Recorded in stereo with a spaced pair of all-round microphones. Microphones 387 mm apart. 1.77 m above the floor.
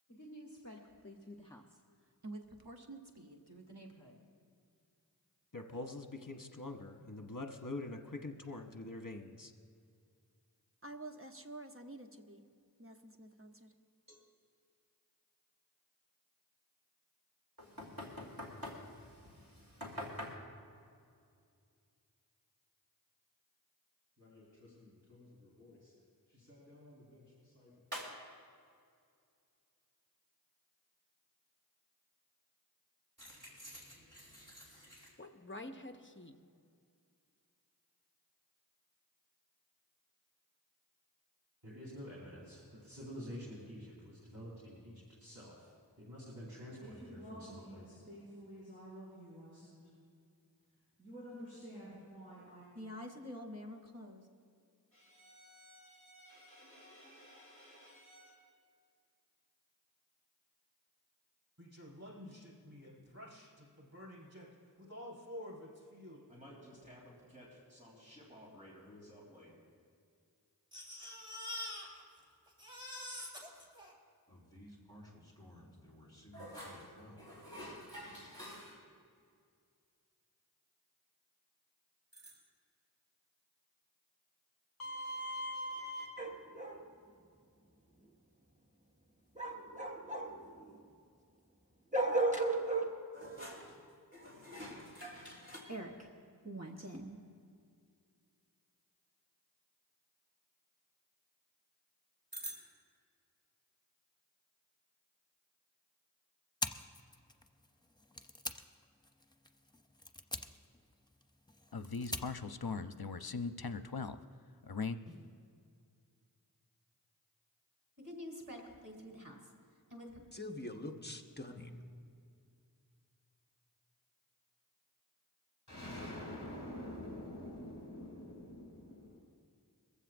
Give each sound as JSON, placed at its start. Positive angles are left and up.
{"t": 0.1, "sound": "a woman speaking", "side_deg": 55, "distance_m": 1.5}
{"t": 5.5, "sound": "a man speaking", "side_deg": 55, "distance_m": 1.0}
{"t": 10.8, "sound": "a woman speaking", "side_deg": -35, "distance_m": 0.8}
{"t": 14.1, "sound": "a cowbell", "side_deg": -55, "distance_m": 2.5}
{"t": 17.6, "sound": "knocking", "side_deg": -65, "distance_m": 2.5}
{"t": 24.2, "sound": "a man speaking", "side_deg": -45, "distance_m": 4.0}
{"t": 27.9, "sound": "breaking glass", "side_deg": -65, "distance_m": 3.0}
{"t": 33.2, "sound": "keys jangling", "side_deg": -65, "distance_m": 4.5}
{"t": 35.2, "sound": "a woman speaking", "side_deg": 30, "distance_m": 0.7}
{"t": 41.6, "sound": "a man speaking", "side_deg": -85, "distance_m": 4.0}
{"t": 46.8, "sound": "a woman speaking", "side_deg": -20, "distance_m": 6.0}
{"t": 52.8, "sound": "a woman speaking", "side_deg": -40, "distance_m": 1.5}
{"t": 54.9, "sound": "a violin", "side_deg": -55, "distance_m": 5.5}
{"t": 61.6, "sound": "a man speaking", "side_deg": -45, "distance_m": 4.0}
{"t": 66.3, "sound": "a man speaking", "side_deg": -20, "distance_m": 3.0}
{"t": 70.7, "sound": "a baby crying", "side_deg": -10, "distance_m": 3.0}
{"t": 74.3, "sound": "a man speaking", "side_deg": 10, "distance_m": 4.5}
{"t": 76.3, "sound": "dishes clattering", "side_deg": -65, "distance_m": 6.0}
{"t": 82.1, "sound": "a bicycle bell", "side_deg": -35, "distance_m": 5.5}
{"t": 84.8, "sound": "a violin", "side_deg": 40, "distance_m": 3.0}
{"t": 86.2, "sound": "a dog barking", "side_deg": -20, "distance_m": 1.2}
{"t": 93.1, "sound": "dishes clattering", "side_deg": -30, "distance_m": 3.0}
{"t": 95.7, "sound": "a woman speaking", "side_deg": -40, "distance_m": 1.0}
{"t": 102.3, "sound": "a bicycle bell", "side_deg": -60, "distance_m": 2.5}
{"t": 106.6, "sound": "scissors", "side_deg": 10, "distance_m": 0.6}
{"t": 111.7, "sound": "a man speaking", "side_deg": 70, "distance_m": 0.6}
{"t": 115.1, "sound": "footsteps", "side_deg": -70, "distance_m": 5.0}
{"t": 118.0, "sound": "a woman speaking", "side_deg": -55, "distance_m": 3.0}
{"t": 120.3, "sound": "a man speaking", "side_deg": 25, "distance_m": 0.9}
{"t": 125.7, "sound": "an explosion", "side_deg": 45, "distance_m": 3.5}